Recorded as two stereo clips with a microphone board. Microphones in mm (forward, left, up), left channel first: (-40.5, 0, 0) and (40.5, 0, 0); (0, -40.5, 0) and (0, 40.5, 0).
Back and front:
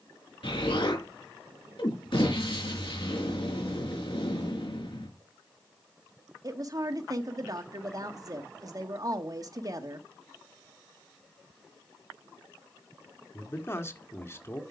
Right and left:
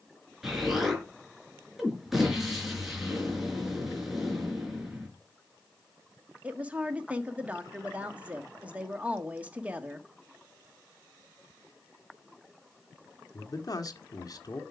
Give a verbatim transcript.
It was hard to think of the doctor without Zip, as they were always together. With the dusk, we stopped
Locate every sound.
0.4 s an explosion: 175° left, 4.5 m
6.4 s a woman speaking: 20° left, 1.5 m
13.3 s a man speaking: 125° right, 1.7 m